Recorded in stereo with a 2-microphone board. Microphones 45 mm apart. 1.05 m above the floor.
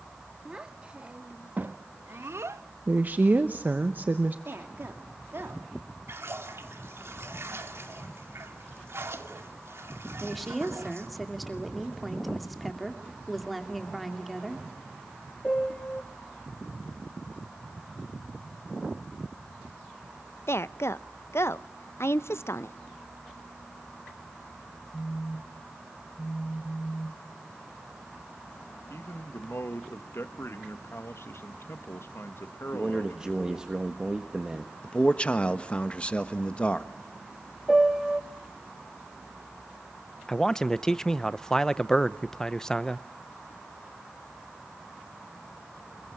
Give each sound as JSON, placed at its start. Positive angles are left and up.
{"t": 0.5, "sound": "a child speaking", "side_deg": -15, "distance_m": 1.5}
{"t": 2.9, "sound": "a woman speaking", "side_deg": -45, "distance_m": 1.0}
{"t": 4.5, "sound": "a woman speaking", "side_deg": -60, "distance_m": 3.0}
{"t": 6.1, "sound": "a splash", "side_deg": -70, "distance_m": 2.0}
{"t": 10.2, "sound": "a woman speaking", "side_deg": 0, "distance_m": 2.5}
{"t": 15.4, "sound": "a piano", "side_deg": 30, "distance_m": 0.7}
{"t": 20.5, "sound": "a woman speaking", "side_deg": 70, "distance_m": 0.6}
{"t": 24.9, "sound": "a phone buzzing", "side_deg": 35, "distance_m": 2.0}
{"t": 28.9, "sound": "a man speaking", "side_deg": 65, "distance_m": 1.5}
{"t": 32.7, "sound": "a man speaking", "side_deg": -15, "distance_m": 1.2}
{"t": 34.8, "sound": "a man speaking", "side_deg": 25, "distance_m": 1.3}
{"t": 37.7, "sound": "a piano", "side_deg": -5, "distance_m": 1.7}
{"t": 40.3, "sound": "a man speaking", "side_deg": 10, "distance_m": 0.6}